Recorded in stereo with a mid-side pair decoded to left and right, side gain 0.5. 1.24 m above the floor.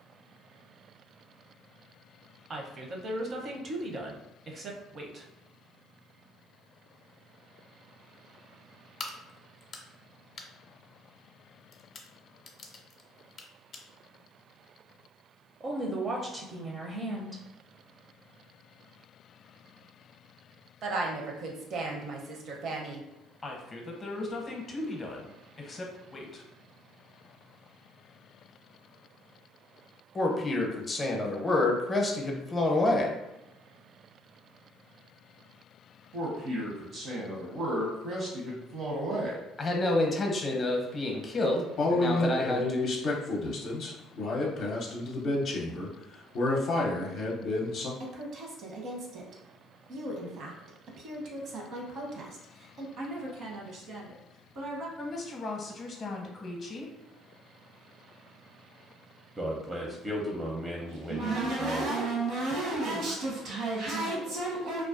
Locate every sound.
2.5 s a woman speaking: 45° right, 0.6 m
9.0 s a crack: 40° left, 0.5 m
15.6 s a woman speaking: 40° right, 0.5 m
20.8 s a woman speaking: 60° right, 0.6 m
23.4 s a woman speaking: 30° left, 0.7 m
30.1 s a man speaking: 25° left, 0.6 m
36.1 s a man speaking: 60° right, 0.8 m
39.6 s a man speaking: 30° left, 0.7 m
41.8 s a man speaking: 65° left, 0.5 m
48.0 s a woman speaking: 60° right, 0.7 m
53.0 s a woman speaking: 65° right, 0.9 m
55.0 s a woman speaking: 35° left, 0.7 m
59.4 s a man speaking: 20° right, 0.5 m
60.9 s a cupboard door: 65° right, 0.8 m